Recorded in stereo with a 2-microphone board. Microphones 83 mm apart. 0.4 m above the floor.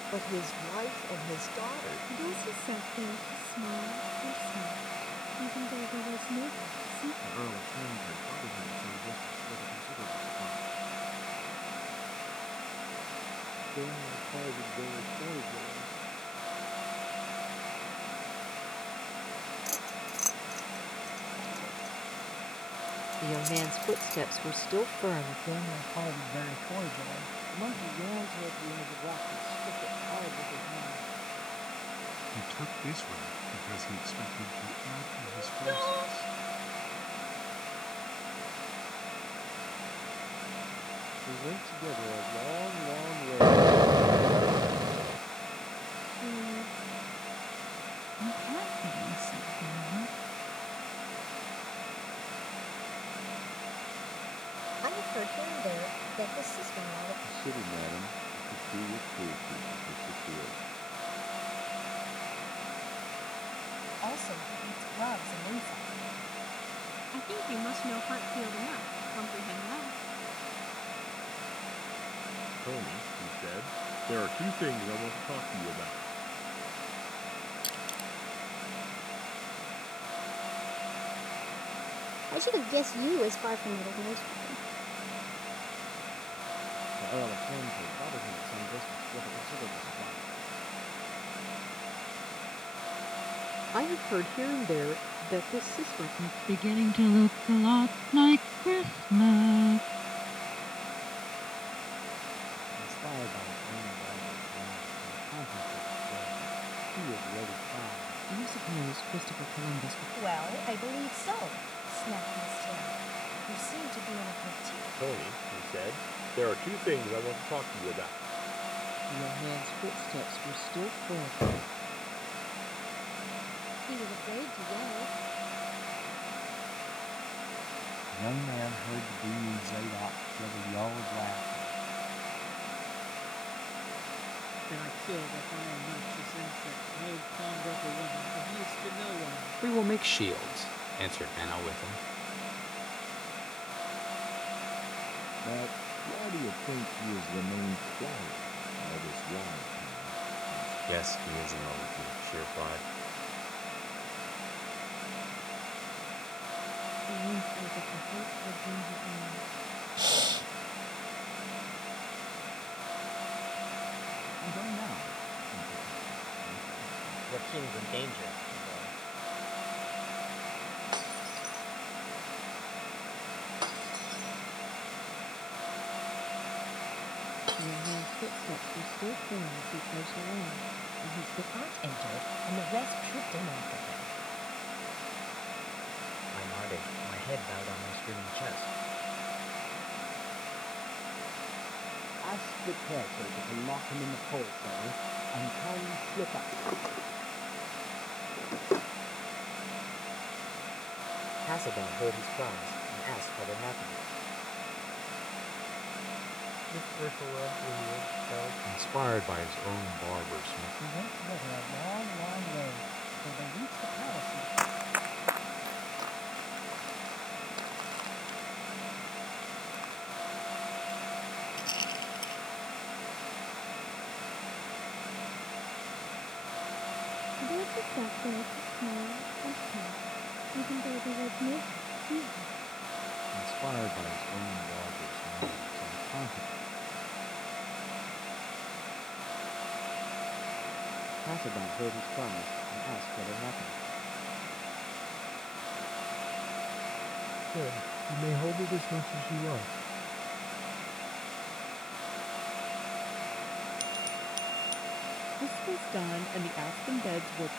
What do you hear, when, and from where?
0.1 s a woman speaking: 45° left (ahead or behind)
2.1 s a woman speaking: 80° right
7.2 s a man speaking: 25° left (ahead or behind)
13.8 s a man speaking: 60° right (ahead or behind)
19.7 s cutlery clinking: 5° right (ahead or behind)
23.2 s a woman speaking: 15° left (ahead or behind)
25.5 s a man speaking: 35° left (ahead or behind)
27.5 s a woman speaking: 75° right (ahead or behind)
32.3 s a man speaking: 5° left (ahead or behind)
35.3 s crying: 20° right (ahead or behind)
41.3 s a man speaking: 45° right (ahead or behind)
43.4 s an explosion: 60° right (ahead or behind)
46.0 s a woman speaking: 10° right (ahead or behind)
48.2 s a woman speaking: 30° right (ahead or behind)
54.8 s a woman speaking: 55° right (ahead or behind)
57.2 s a man speaking: 75° right (ahead or behind)
64.0 s a woman speaking: 55° left (ahead or behind)
67.1 s a woman speaking: centre (ahead or behind)
72.6 s a man speaking: 20° right (ahead or behind)
77.6 s crushing: 80° left
82.3 s a woman speaking: 35° right (ahead or behind)
87.0 s a man speaking: 70° right (ahead or behind)
93.7 s a woman speaking: 15° right (ahead or behind)
96.2 s singing: 10° right (ahead or behind)
102.8 s a man speaking: 40° right (ahead or behind)
108.3 s a woman speaking: 75° right (ahead or behind)
110.2 s a woman speaking: 5° right (ahead or behind)
115.0 s a man speaking: 20° right (ahead or behind)
119.1 s a woman speaking: 80° right
121.4 s a gunshot: 35° left (ahead or behind)
123.9 s a woman speaking: 70° left (ahead or behind)
128.1 s a man speaking: 40° left (ahead or behind)
134.7 s a man speaking: 5° right (ahead or behind)
139.6 s a man speaking: centre (ahead or behind)
145.4 s a man speaking: 80° left
150.9 s a man speaking: 40° right (ahead or behind)
157.0 s a woman speaking: 15° left (ahead or behind)
160.0 s breathing: 65° right (ahead or behind)
164.4 s a man speaking: centre (ahead or behind)
167.3 s a man speaking: 20° left (ahead or behind)
170.9 s breaking glass: 60° right (ahead or behind)
177.6 s a woman speaking: 75° left (ahead or behind)
181.5 s a woman speaking: 15° right (ahead or behind)
186.3 s a man speaking: 20° left (ahead or behind)
192.2 s a man speaking: 10° left (ahead or behind)
196.5 s a drawer: 35° left (ahead or behind)
201.5 s a man speaking: 30° left (ahead or behind)
206.7 s a man speaking: 20° left (ahead or behind)
208.7 s a man speaking: 15° right (ahead or behind)
210.8 s a man speaking: 45° left (ahead or behind)
214.6 s running footsteps: 5° left (ahead or behind); by 221.4 s 75° right (ahead or behind)
221.6 s a rattle: 65° left (ahead or behind)
227.4 s a woman speaking: 75° right (ahead or behind)
233.3 s a man speaking: 5° left (ahead or behind)
235.4 s a piano: 45° right (ahead or behind)
241.2 s a man speaking: 15° left (ahead or behind)
247.5 s a man speaking: 25° right (ahead or behind)
253.8 s a bell: 60° right (ahead or behind)
255.4 s a woman speaking: 20° right (ahead or behind)